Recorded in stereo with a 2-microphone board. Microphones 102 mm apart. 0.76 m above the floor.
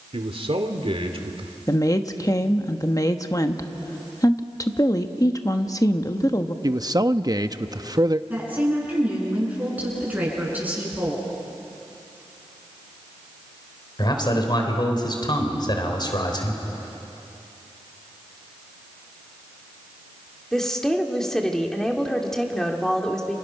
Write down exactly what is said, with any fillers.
He was so engaged with the... The maids came and the maids went, and to Billy each one seemed a little... He was so engaged with the further... That same afternoon, Wingfold took the draper to see Pole. Perhaps that is why he holds his tongue, said Alice, rising. This state of lucidity enabled her to take note of all that was being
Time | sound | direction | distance
0.1 | a man speaking | 65° right (ahead or behind) | 1.9 m
1.7 | a woman speaking | 35° left (ahead or behind) | 1.2 m
6.6 | a man speaking | 40° right (ahead or behind) | 0.7 m
8.3 | a woman speaking | 15° right (ahead or behind) | 7.5 m
14.0 | a man speaking | 45° left (ahead or behind) | 3.5 m
20.5 | a woman speaking | 5° left (ahead or behind) | 2.5 m